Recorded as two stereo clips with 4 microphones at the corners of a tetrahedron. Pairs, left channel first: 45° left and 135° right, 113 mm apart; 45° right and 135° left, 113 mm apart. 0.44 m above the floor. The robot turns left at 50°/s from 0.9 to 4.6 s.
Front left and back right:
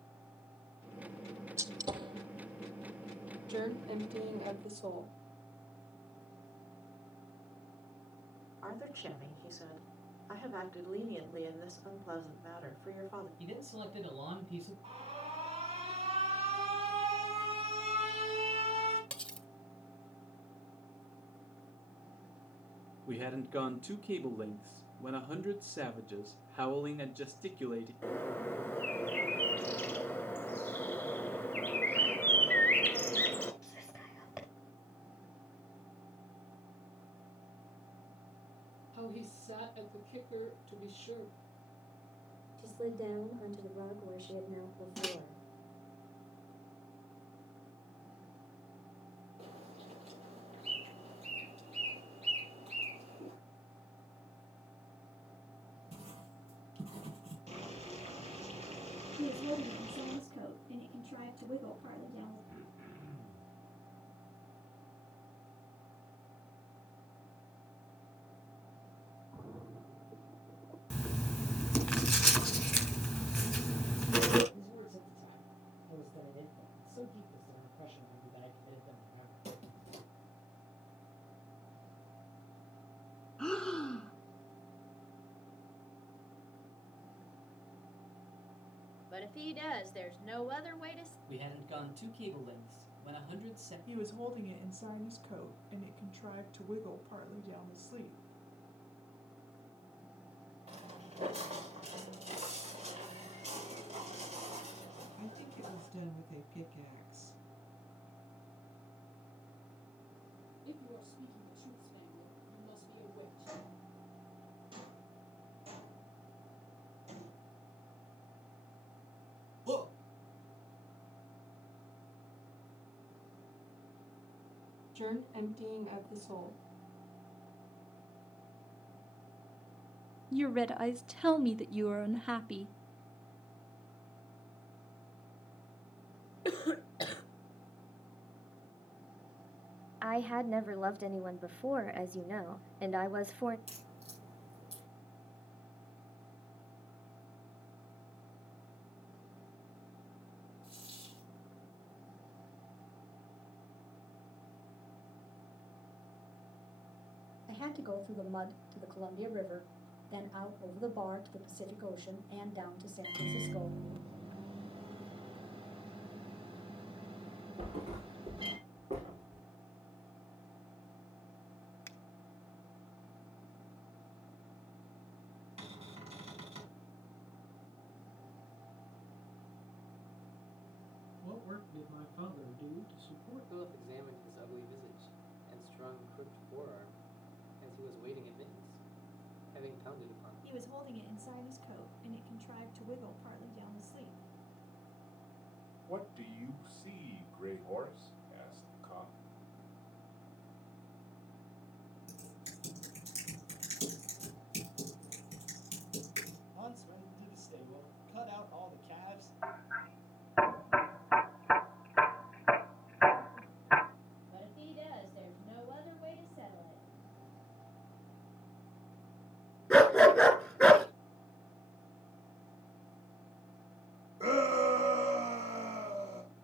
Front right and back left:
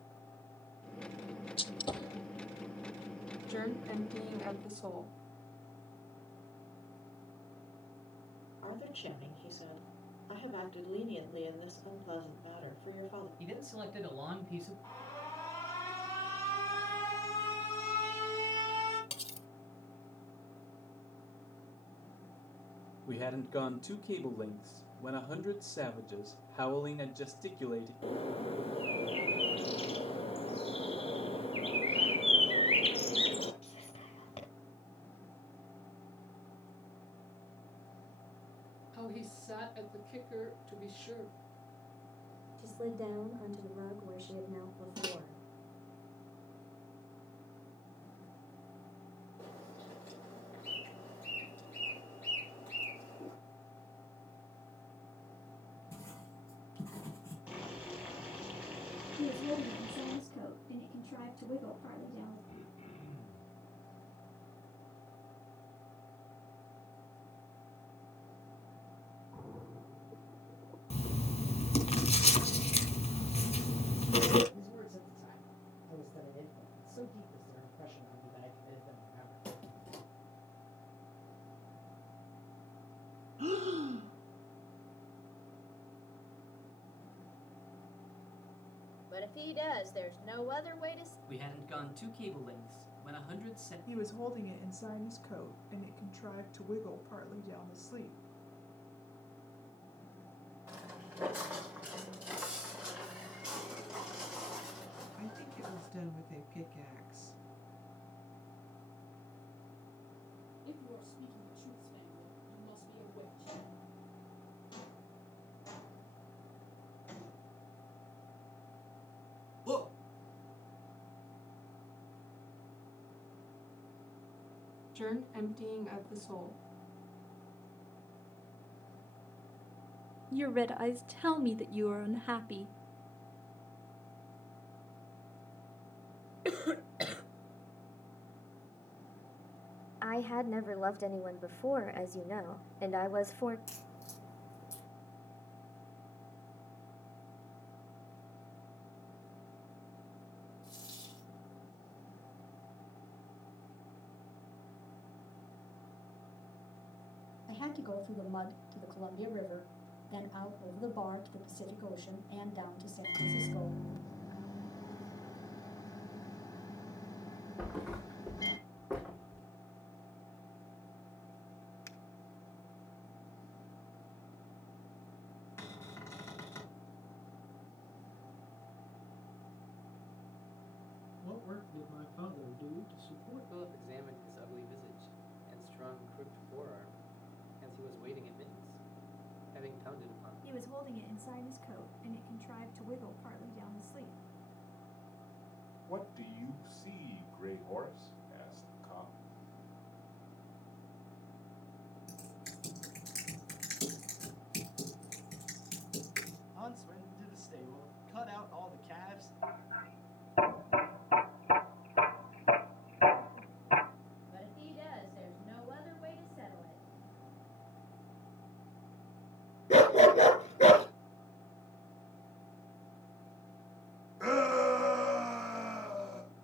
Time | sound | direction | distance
1.6 | a gunshot | 70° right | 0.8 m
3.5 | a woman speaking | 95° right | 2.5 m
8.6 | a woman speaking | 70° right | 5.5 m
13.4 | a man speaking | 150° right | 5.5 m
14.8 | an alarm | 115° right | 6.5 m
19.1 | cutlery clinking | 35° right | 1.2 m
23.1 | a man speaking | 70° right | 1.2 m
28.0 | a bird | 30° right | 2 m
33.6 | whispering | 50° right | 2.5 m
38.9 | a woman speaking | 135° right | 5.5 m
42.6 | a woman speaking | 175° right | 1.9 m
45.0 | a microwave | 135° left | 1.0 m
49.4 | a bird | 120° right | 8.5 m
55.9 | writing | 115° right | 6.5 m
57.5 | boiling | 150° right | 6 m
59.2 | a woman speaking | 100° right | 8 m
62.5 | throat clearing | 65° right | 3.5 m
69.3 | a splash | 160° right | 0.8 m
70.9 | writing | 45° right | 3 m
74.5 | a man speaking | 110° right | 7.5 m
79.5 | a squeak | 125° right | 6 m
83.4 | breathing | 130° left | 1.1 m
89.1 | a woman speaking | 30° right | 1.4 m
91.3 | a man speaking | 130° right | 4.5 m
93.9 | a woman speaking | 110° right | 3.5 m
100.7 | footsteps | 160° right | 3 m
105.2 | a woman speaking | 150° right | 7 m
110.7 | a woman speaking | 100° right | 7.5 m
113.5 | footsteps | 70° right | 2 m
119.7 | a shout | 125° right | 4.5 m
125.0 | a woman speaking | 135° right | 4.5 m
130.3 | a woman speaking | 155° left | 0.7 m
136.4 | a cough | 65° left | 1.0 m
140.0 | a woman speaking | 75° right | 0.8 m
143.7 | a crack | 110° right | 5.5 m
150.6 | a dropped coin | 105° right | 8.5 m
157.5 | a woman speaking | 90° right | 3 m
163.0 | a microwave | 100° right | 1.7 m
167.6 | a thud | 140° right | 6 m
171.9 | a finger snap | 5° right | 0.7 m
175.6 | a cupboard door | 115° right | 4 m
181.2 | a man speaking | 105° right | 7 m
183.5 | a man speaking | 165° right | 1.9 m
190.4 | a woman speaking | 115° right | 3 m
195.9 | a man speaking | 95° right | 3 m
202.1 | typing on a keyboard | 130° right | 7.5 m
206.6 | a man speaking | 140° right | 2.5 m
209.4 | hammering | 45° right | 6 m
214.3 | a woman speaking | 120° right | 3.5 m
219.7 | a dog barking | 40° right | 3 m
224.2 | a shout | 135° right | 3 m